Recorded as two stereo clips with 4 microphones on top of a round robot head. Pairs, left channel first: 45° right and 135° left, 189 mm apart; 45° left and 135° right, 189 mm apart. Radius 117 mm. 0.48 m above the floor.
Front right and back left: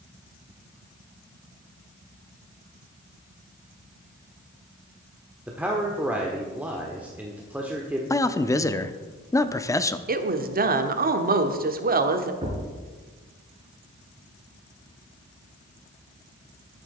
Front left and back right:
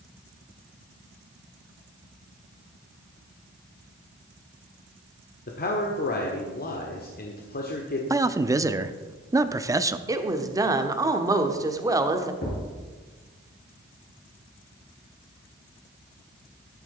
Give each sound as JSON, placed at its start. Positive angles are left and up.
{"t": 5.5, "sound": "a man speaking", "azimuth_deg": 55, "distance_m": 1.5}
{"t": 8.1, "sound": "a man speaking", "azimuth_deg": -90, "distance_m": 0.7}
{"t": 10.1, "sound": "a woman speaking", "azimuth_deg": 155, "distance_m": 1.2}
{"t": 12.4, "sound": "a thud", "azimuth_deg": 80, "distance_m": 4.0}